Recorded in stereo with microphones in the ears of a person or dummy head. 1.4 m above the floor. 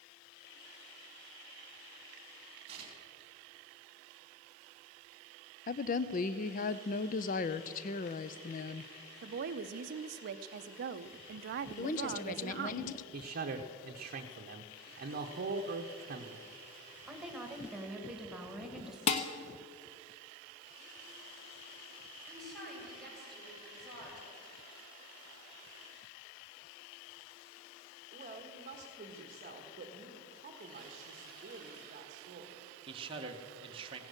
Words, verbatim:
Evidently, he had no desire to terrorize the man. The boy was using the switch as a goad and driving the Winchester regiment went into... He shuddered and shrank from them, and the whole earth trembled. Are they not invariably devouring and destroying? I'm sorry we vexed you with the resort. Well, you must please yourself, but you compromised so severely with that sword. He shuddered and shrank.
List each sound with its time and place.
2.7 s tearing paper: 40° right (ahead or behind), 3 m
5.7 s a woman speaking: 40° left (ahead or behind), 0.5 m
9.2 s a woman speaking: 55° right (ahead or behind), 0.5 m
11.8 s a woman speaking: 45° left (ahead or behind), 1.0 m
13.1 s a man speaking: 50° right (ahead or behind), 0.7 m
17.1 s a woman speaking: 5° right (ahead or behind), 1.3 m
19.1 s dishes clattering: 25° left (ahead or behind), 0.6 m
22.3 s a woman speaking: centre (ahead or behind), 6.5 m
28.1 s a woman speaking: 50° right (ahead or behind), 1.4 m
32.9 s a man speaking: 35° right (ahead or behind), 1.3 m